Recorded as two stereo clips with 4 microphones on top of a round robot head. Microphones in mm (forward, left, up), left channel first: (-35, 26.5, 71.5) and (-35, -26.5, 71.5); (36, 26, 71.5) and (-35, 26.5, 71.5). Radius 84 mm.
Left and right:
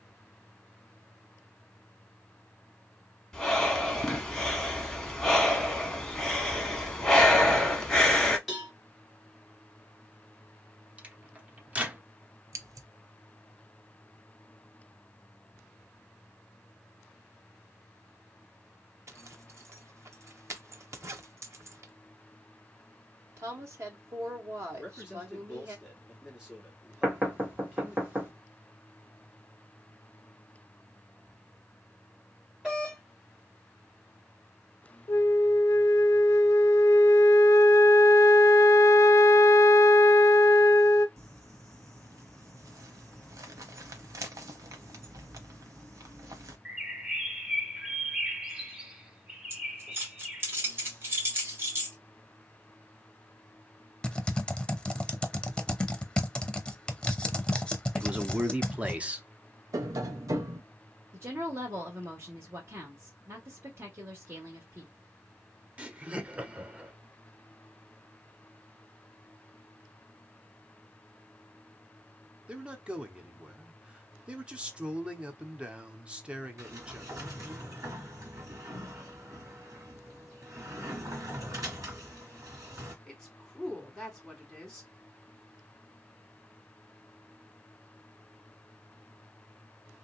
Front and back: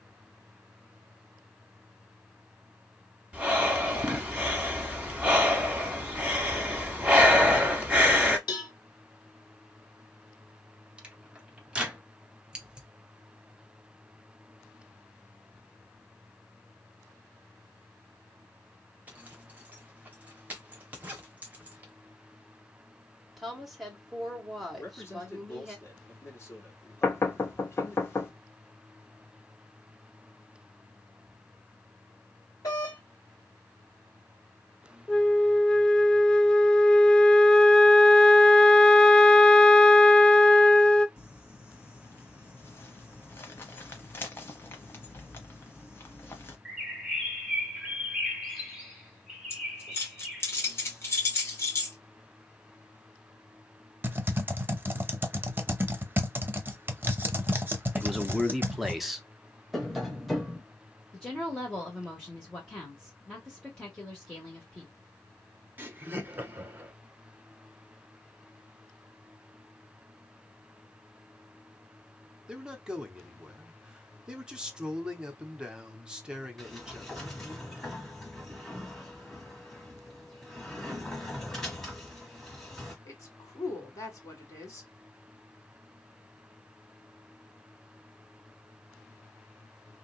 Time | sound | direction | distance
3.3 | breathing | 150° left | 1.4 m
8.5 | a cowbell | 5° right | 1.2 m
11.0 | a microwave | 120° right | 0.9 m
12.5 | scissors | 100° right | 0.5 m
19.1 | a zipper | 115° right | 0.8 m
23.4 | a woman speaking | 90° right | 1.6 m
24.8 | a man speaking | 20° right | 1.7 m
27.0 | knocking | 45° right | 1.4 m
32.6 | a doorbell | 10° right | 2 m
35.1 | a flute | 75° left | 0.5 m
41.2 | crumpling | 65° right | 0.7 m
46.6 | a bird | 105° right | 1.4 m
49.5 | keys jangling | 50° right | 1.7 m
54.0 | typing on a keyboard | 150° left | 0.8 m
58.0 | a man speaking | 95° right | 0.8 m
59.7 | tapping | 90° right | 0.7 m
61.1 | a woman speaking | 75° right | 1.6 m
65.8 | laughter | 140° right | 0.9 m
72.5 | a man speaking | 120° right | 0.9 m
76.6 | a sliding door | 85° right | 1.9 m
83.0 | a woman speaking | 5° left | 2.0 m